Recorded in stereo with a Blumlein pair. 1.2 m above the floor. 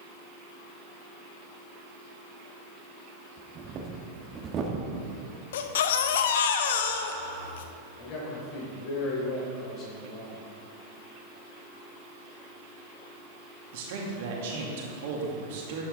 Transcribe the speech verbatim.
The strength of that chant took hold of him, stirred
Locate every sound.
3.4 s breathing: 25° right, 1.5 m
5.5 s a baby crying: 60° left, 0.8 m
8.0 s a man speaking: 40° left, 4 m
13.7 s a man speaking: 55° right, 2.5 m